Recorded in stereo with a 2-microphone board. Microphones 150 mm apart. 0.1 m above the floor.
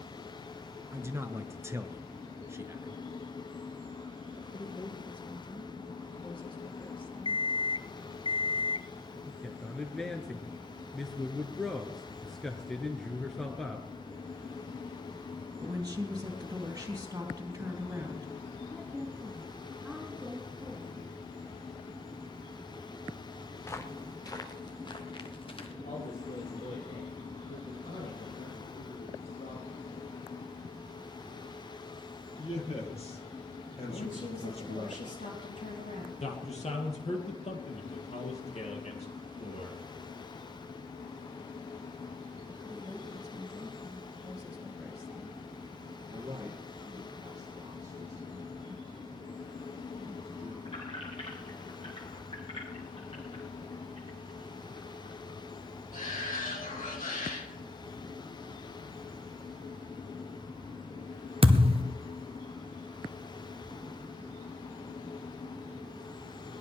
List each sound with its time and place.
0.9 s a man speaking: 20° right (ahead or behind), 1.1 m
4.4 s a woman speaking: 35° left (ahead or behind), 4 m
7.2 s an alarm clock: 40° left (ahead or behind), 0.7 m
9.3 s a man speaking: 5° left (ahead or behind), 1.5 m
15.6 s a woman speaking: 20° right (ahead or behind), 3 m
18.7 s a woman speaking: 10° right (ahead or behind), 4.5 m
23.6 s footsteps: 15° left (ahead or behind), 1.8 m; by 25.8 s 40° left (ahead or behind), 2.5 m
25.9 s a man speaking: 55° left (ahead or behind), 4 m
32.4 s a man speaking: 45° left (ahead or behind), 3 m
33.9 s a woman speaking: 60° left (ahead or behind), 6 m
36.2 s a man speaking: 50° left (ahead or behind), 3 m
42.5 s a woman speaking: 5° right (ahead or behind), 4 m
46.1 s a man speaking: 25° right (ahead or behind), 3 m
50.6 s keys jangling: 45° left (ahead or behind), 3 m
55.9 s a shout: 65° left (ahead or behind), 4 m
61.4 s a thud: 40° right (ahead or behind), 0.9 m